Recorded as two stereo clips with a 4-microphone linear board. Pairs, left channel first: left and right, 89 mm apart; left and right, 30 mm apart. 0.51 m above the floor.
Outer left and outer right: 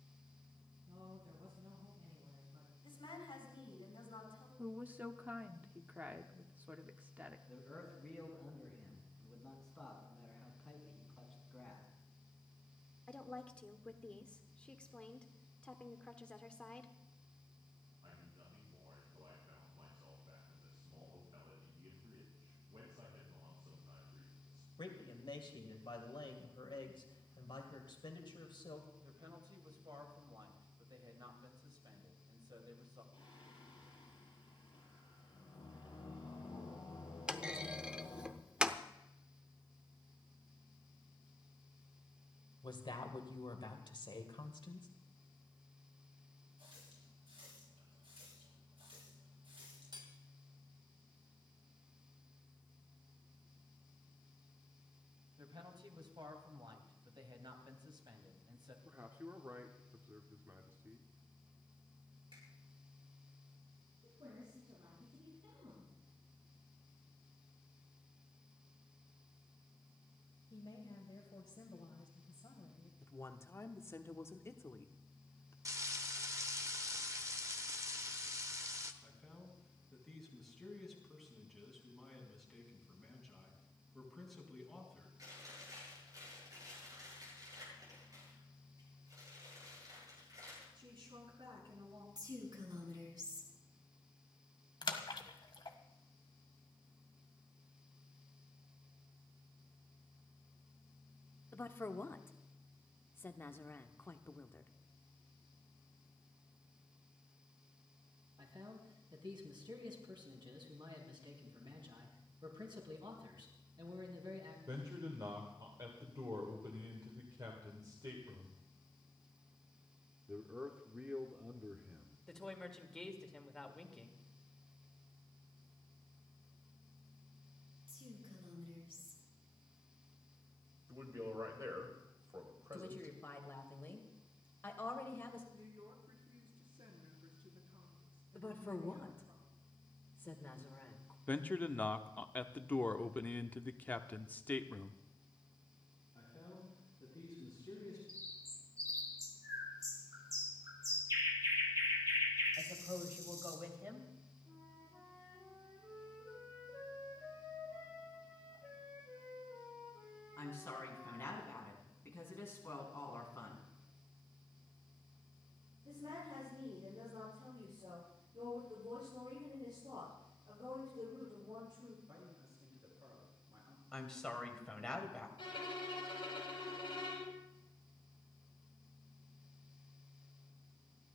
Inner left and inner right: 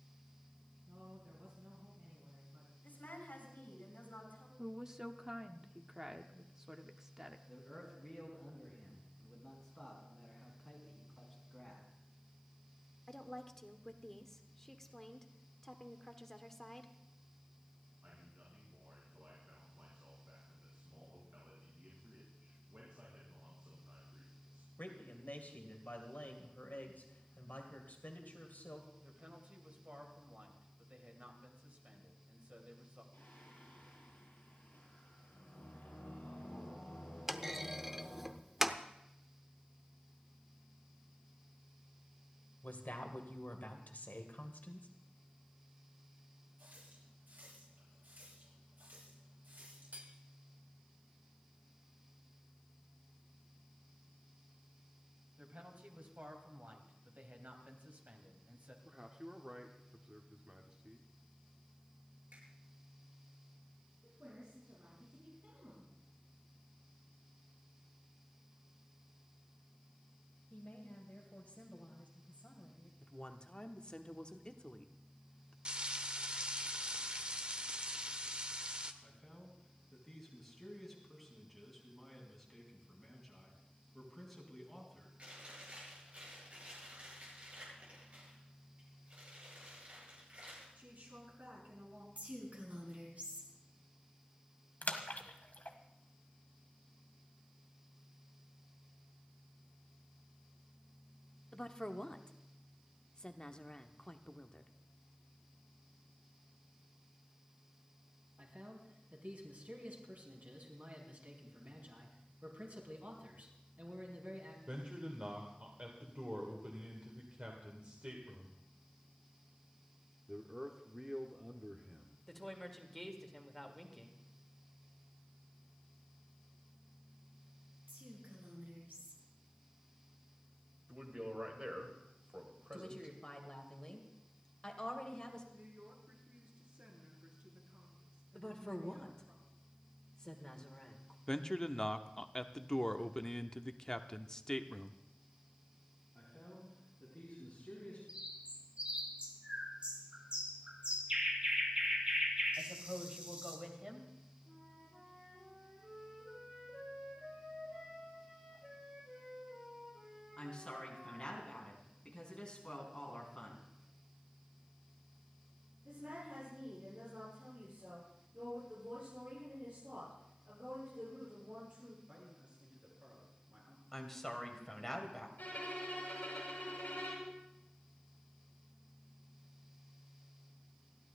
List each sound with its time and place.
0.9 s a man speaking: 70° right (ahead or behind), 4 m
2.8 s a woman speaking: 75° left (ahead or behind), 5 m
4.6 s a woman speaking: 20° right (ahead or behind), 1.1 m
7.5 s a man speaking: 5° left (ahead or behind), 5 m
13.1 s a woman speaking: 10° left (ahead or behind), 1.4 m
18.0 s a man speaking: 80° right, 4.5 m
24.8 s a man speaking: 65° left (ahead or behind), 2.5 m
29.0 s a woman speaking: 55° right (ahead or behind), 3 m
33.1 s singing: 75° left (ahead or behind), 9 m
37.3 s a clunk: 10° right (ahead or behind), 0.7 m
42.6 s a woman speaking: 65° left (ahead or behind), 2 m
46.6 s a running tap: 80° right, 9 m
49.9 s cutlery clinking: 60° right (ahead or behind), 1.7 m
55.4 s a woman speaking: 60° right (ahead or behind), 2.5 m
58.9 s a man speaking: 25° right (ahead or behind), 1.2 m
62.3 s a finger snap: 70° right (ahead or behind), 9.5 m
64.0 s a woman speaking: 80° right, 6.5 m
70.5 s a woman speaking: 70° left (ahead or behind), 2 m
73.0 s a woman speaking: 30° left (ahead or behind), 1.0 m
75.7 s frying: 40° right (ahead or behind), 1.0 m
79.0 s a man speaking: 5° left (ahead or behind), 4.5 m
85.2 s chewing: 45° right (ahead or behind), 8.5 m
90.8 s a woman speaking: 65° right (ahead or behind), 6.5 m
92.2 s a woman speaking: 55° right (ahead or behind), 5 m
94.8 s a splash: 65° left (ahead or behind), 1.5 m
101.5 s a woman speaking: 25° left (ahead or behind), 1.0 m
108.4 s a man speaking: 65° right (ahead or behind), 5 m
114.7 s a man speaking: 50° right (ahead or behind), 2 m
120.3 s a man speaking: 15° right (ahead or behind), 1.1 m
122.3 s a woman speaking: 5° left (ahead or behind), 2.0 m
127.9 s a woman speaking: 80° right, 6 m
130.9 s a man speaking: 40° right (ahead or behind), 2.5 m
132.7 s a woman speaking: 25° left (ahead or behind), 2.5 m
135.5 s a woman speaking: 70° right (ahead or behind), 6 m
138.3 s a woman speaking: 25° left (ahead or behind), 1.5 m
141.3 s a man speaking: 20° left (ahead or behind), 0.8 m
146.2 s a man speaking: 40° left (ahead or behind), 5 m
148.1 s a bird: 40° right (ahead or behind), 3 m
152.6 s a woman speaking: 25° right (ahead or behind), 2.5 m
154.5 s a flute: 20° right (ahead or behind), 6 m
160.4 s a woman speaking: 30° left (ahead or behind), 4 m
165.8 s a woman speaking: 60° right (ahead or behind), 9.5 m
172.1 s a man speaking: 40° right (ahead or behind), 8.5 m
173.9 s a woman speaking: 10° left (ahead or behind), 2.5 m
175.4 s a violin: 70° left (ahead or behind), 7 m